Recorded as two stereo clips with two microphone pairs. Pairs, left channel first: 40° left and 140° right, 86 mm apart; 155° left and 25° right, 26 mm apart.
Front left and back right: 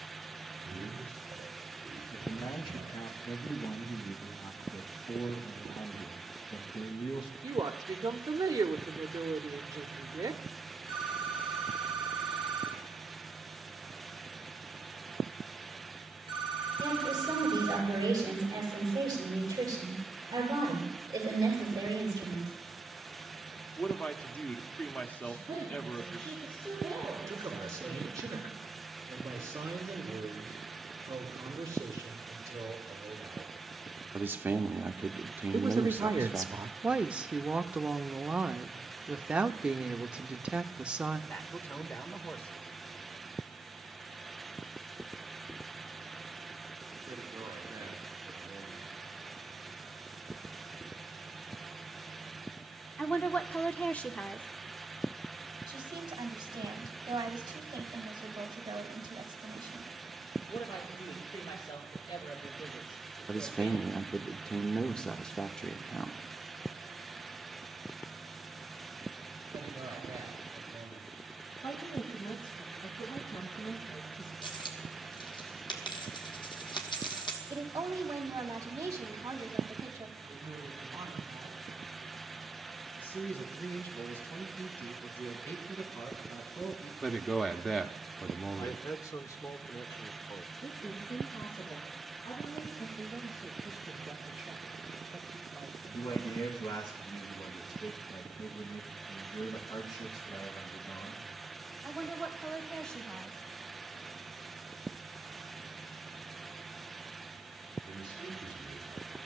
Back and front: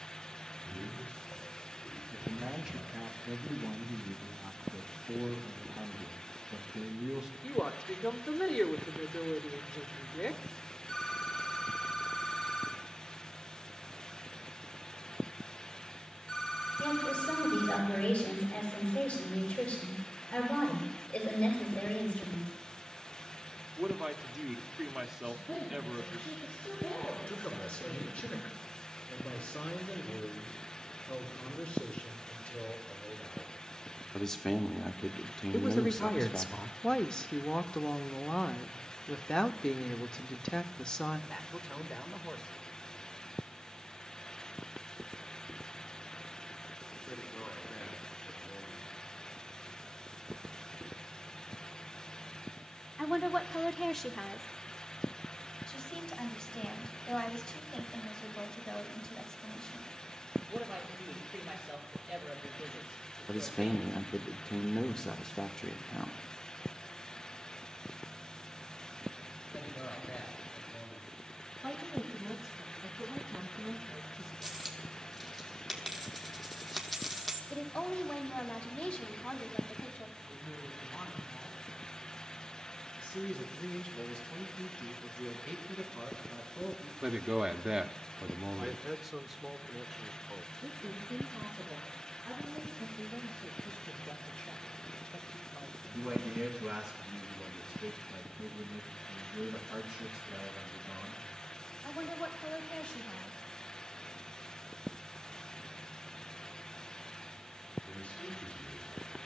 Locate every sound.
0.7 s a man speaking: 175° left, 8 m
2.1 s a man speaking: 50° left, 2.5 m
7.4 s a woman speaking: 165° right, 1.2 m
10.9 s a phone ringing: 160° right, 1.5 m
16.8 s a woman speaking: 175° left, 8.5 m
23.8 s a man speaking: 15° left, 1.1 m
25.2 s a woman speaking: 140° left, 10 m
27.1 s a man speaking: 170° left, 4.5 m
34.1 s a man speaking: 170° right, 0.8 m
35.5 s a man speaking: 175° right, 1.1 m
36.8 s a woman speaking: 155° left, 0.7 m
41.3 s a man speaking: 105° left, 1.4 m
47.1 s a man speaking: 160° left, 6 m
53.0 s a woman speaking: 95° left, 0.8 m
55.7 s a woman speaking: 160° right, 2 m
60.5 s a man speaking: 65° left, 7.5 m
63.3 s a man speaking: 110° left, 0.8 m
69.5 s a man speaking: 175° left, 5.5 m
71.6 s a woman speaking: 60° left, 6 m
74.4 s a dropped coin: 65° left, 2.0 m
77.5 s a woman speaking: 165° left, 2.5 m
80.2 s a woman speaking: straight behind, 4.5 m
83.0 s a man speaking: 105° left, 4 m
87.0 s a man speaking: 35° right, 0.7 m
88.6 s a man speaking: 55° left, 0.9 m
90.6 s a woman speaking: 45° left, 5 m
93.0 s a man speaking: 135° left, 2 m
95.8 s a man speaking: 60° left, 5.5 m
101.8 s a woman speaking: 115° left, 2.5 m
107.8 s a man speaking: 175° right, 7.5 m